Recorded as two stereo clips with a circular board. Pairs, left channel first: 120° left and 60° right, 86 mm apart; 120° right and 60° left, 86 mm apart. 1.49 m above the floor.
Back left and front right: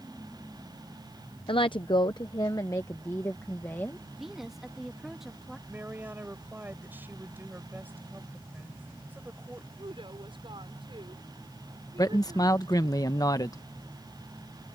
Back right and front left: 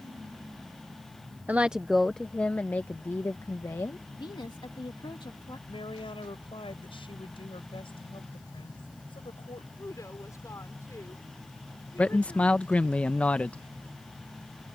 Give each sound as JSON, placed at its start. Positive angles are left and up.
{"t": 1.5, "sound": "a woman speaking", "azimuth_deg": 130}
{"t": 4.1, "sound": "a woman speaking", "azimuth_deg": -145}
{"t": 5.7, "sound": "a woman speaking", "azimuth_deg": -130}
{"t": 9.8, "sound": "a woman speaking", "azimuth_deg": -70}
{"t": 12.0, "sound": "a man speaking", "azimuth_deg": 165}